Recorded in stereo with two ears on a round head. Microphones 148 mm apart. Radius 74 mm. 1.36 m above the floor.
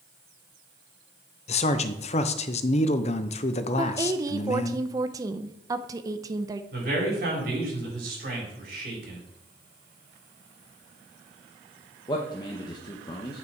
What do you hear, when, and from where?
1.5 s a man speaking: 40° left (ahead or behind), 0.7 m
3.8 s a woman speaking: 20° right (ahead or behind), 0.6 m
6.7 s a man speaking: 60° right (ahead or behind), 4.5 m
12.1 s a man speaking: 30° left (ahead or behind), 1.0 m